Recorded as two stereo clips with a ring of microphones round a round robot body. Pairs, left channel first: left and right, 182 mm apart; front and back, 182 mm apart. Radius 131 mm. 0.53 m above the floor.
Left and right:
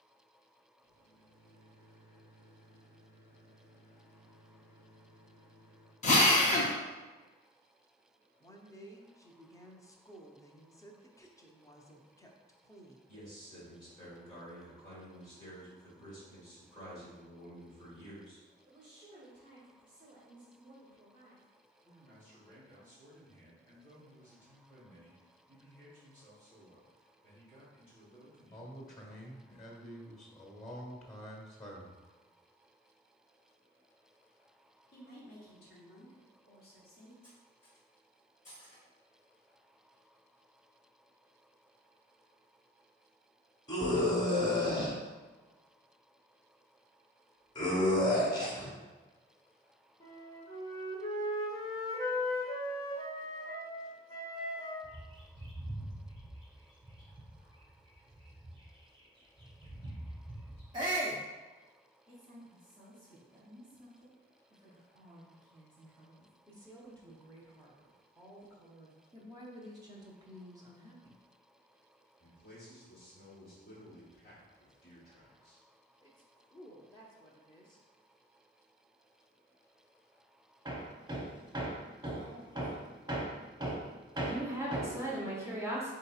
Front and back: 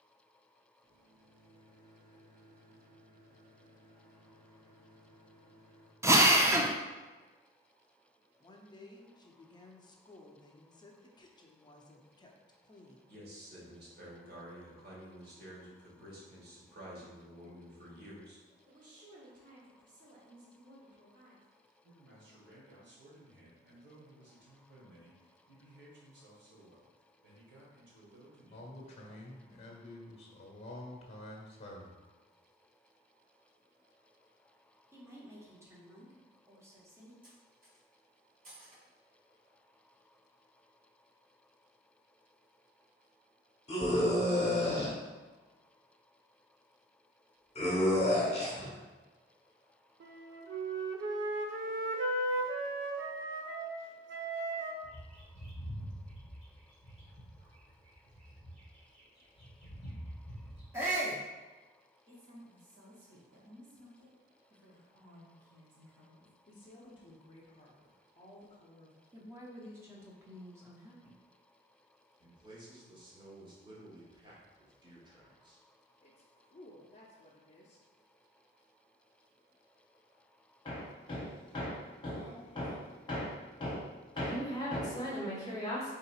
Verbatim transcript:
One day, she began scolding, said the kitchen wasn't kept clean. Yes, said Miss Berengaria, climbing the stairs with a briskness surprising the woman for years. It was surely time for Priscilla and Missus Morgan to arrive. When the master ran out sword in hand, and though he was attended by many, he behaved himself so well, and he got into a little canoe. On the train, Andy was a long time silent. He might make him turn on, or so soon. Why were these gentle beings unhappy? In places, the snow was literally packed with deer tracks. It's cool, that's what it is. You haven't slid in my curiosity.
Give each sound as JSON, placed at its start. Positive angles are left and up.
{"t": 0.8, "sound": "a microwave", "azimuth_deg": -160, "distance_m": 0.8}
{"t": 6.0, "sound": "a drill", "azimuth_deg": 110, "distance_m": 0.6}
{"t": 8.4, "sound": "a woman speaking", "azimuth_deg": 40, "distance_m": 0.7}
{"t": 13.1, "sound": "a man speaking", "azimuth_deg": 160, "distance_m": 1.8}
{"t": 18.7, "sound": "a woman speaking", "azimuth_deg": -150, "distance_m": 1.3}
{"t": 21.8, "sound": "a man speaking", "azimuth_deg": 170, "distance_m": 2.0}
{"t": 28.5, "sound": "a man speaking", "azimuth_deg": 50, "distance_m": 1.3}
{"t": 34.9, "sound": "a woman speaking", "azimuth_deg": 110, "distance_m": 1.3}
{"t": 37.2, "sound": "cutlery clinking", "azimuth_deg": 145, "distance_m": 1.7}
{"t": 43.7, "sound": "a scream", "azimuth_deg": 35, "distance_m": 1.6}
{"t": 50.0, "sound": "a flute", "azimuth_deg": 165, "distance_m": 0.7}
{"t": 54.8, "sound": "a bird", "azimuth_deg": 145, "distance_m": 1.8}
{"t": 60.7, "sound": "a shout", "azimuth_deg": -120, "distance_m": 0.7}
{"t": 62.1, "sound": "a woman speaking", "azimuth_deg": -175, "distance_m": 1.9}
{"t": 66.5, "sound": "a woman speaking", "azimuth_deg": 15, "distance_m": 0.8}
{"t": 69.1, "sound": "a woman speaking", "azimuth_deg": -125, "distance_m": 0.7}
{"t": 72.2, "sound": "a man speaking", "azimuth_deg": 120, "distance_m": 1.8}
{"t": 76.0, "sound": "a woman speaking", "azimuth_deg": 35, "distance_m": 0.7}
{"t": 80.7, "sound": "hammering", "azimuth_deg": -40, "distance_m": 1.0}
{"t": 84.2, "sound": "a woman speaking", "azimuth_deg": -40, "distance_m": 1.3}